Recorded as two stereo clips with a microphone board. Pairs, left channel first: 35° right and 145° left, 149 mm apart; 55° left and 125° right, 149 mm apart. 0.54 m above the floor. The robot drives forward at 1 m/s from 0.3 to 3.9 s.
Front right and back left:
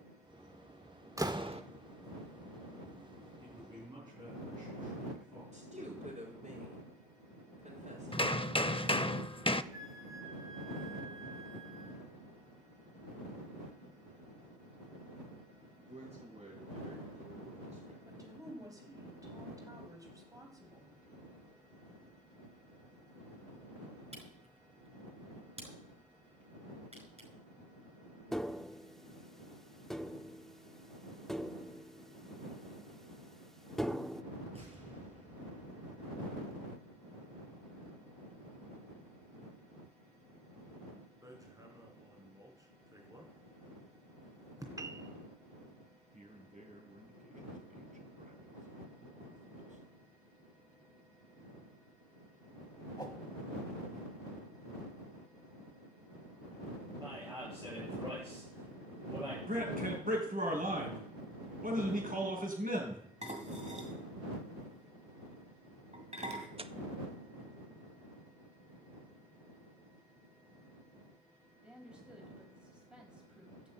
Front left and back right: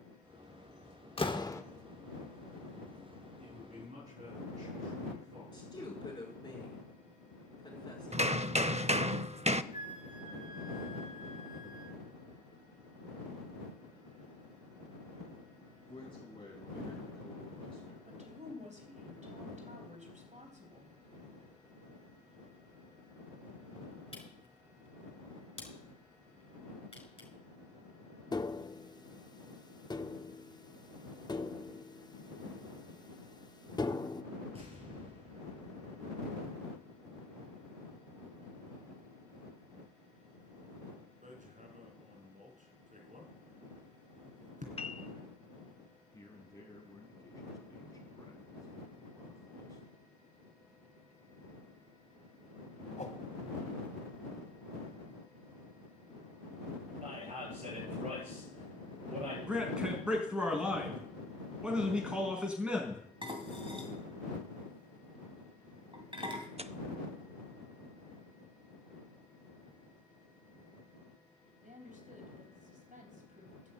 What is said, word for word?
It would be much better if she was Fox. Stupid of me. Confess. Waits away when they didn't go to this way. But to whom was he and Tom Towers responsible? Hammer on mulch, take one. Here and there were indications of ancient practice. I have said it thrice. What I Grant can't break through our line. Why doesn't he call off his men?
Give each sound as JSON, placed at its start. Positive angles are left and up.
{"t": 1.2, "sound": "a door slam", "azimuth_deg": 85, "distance_m": 0.9}
{"t": 3.4, "sound": "a man speaking", "azimuth_deg": -155, "distance_m": 5.5}
{"t": 5.5, "sound": "a woman speaking", "azimuth_deg": 110, "distance_m": 5.0}
{"t": 8.1, "sound": "hammering", "azimuth_deg": -85, "distance_m": 0.5}
{"t": 9.7, "sound": "a flute", "azimuth_deg": -160, "distance_m": 1.9}
{"t": 15.8, "sound": "a man speaking", "azimuth_deg": 105, "distance_m": 3.5}
{"t": 18.1, "sound": "a woman speaking", "azimuth_deg": -150, "distance_m": 3.5}
{"t": 24.1, "sound": "a camera shutter", "azimuth_deg": 105, "distance_m": 5.0}
{"t": 28.3, "sound": "tapping", "azimuth_deg": 50, "distance_m": 0.6}
{"t": 34.5, "sound": "an explosion", "azimuth_deg": -170, "distance_m": 5.0}
{"t": 41.2, "sound": "hammering", "azimuth_deg": -150, "distance_m": 3.0}
{"t": 44.8, "sound": "a piano", "azimuth_deg": 85, "distance_m": 0.6}
{"t": 46.1, "sound": "a man speaking", "azimuth_deg": 120, "distance_m": 4.0}
{"t": 53.0, "sound": "a whoosh", "azimuth_deg": 25, "distance_m": 2.0}
{"t": 57.0, "sound": "a man speaking", "azimuth_deg": -150, "distance_m": 9.5}
{"t": 59.5, "sound": "a man speaking", "azimuth_deg": 150, "distance_m": 4.5}
{"t": 63.2, "sound": "dishes clattering", "azimuth_deg": -175, "distance_m": 2.5}
{"t": 66.6, "sound": "tearing paper", "azimuth_deg": -165, "distance_m": 0.5}
{"t": 71.6, "sound": "a woman speaking", "azimuth_deg": -130, "distance_m": 3.5}